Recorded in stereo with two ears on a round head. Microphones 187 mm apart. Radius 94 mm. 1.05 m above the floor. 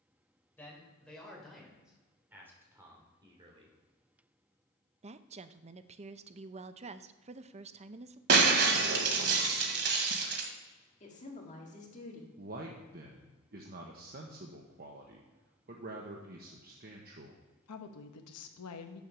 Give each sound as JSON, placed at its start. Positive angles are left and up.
{"t": 0.6, "sound": "a man speaking", "side_deg": 10, "distance_m": 4.0}
{"t": 5.0, "sound": "a woman speaking", "side_deg": -30, "distance_m": 0.6}
{"t": 8.3, "sound": "breaking glass", "side_deg": -55, "distance_m": 1.6}
{"t": 11.0, "sound": "a woman speaking", "side_deg": 35, "distance_m": 2.0}
{"t": 12.4, "sound": "a man speaking", "side_deg": -45, "distance_m": 1.1}
{"t": 17.7, "sound": "a woman speaking", "side_deg": 85, "distance_m": 0.9}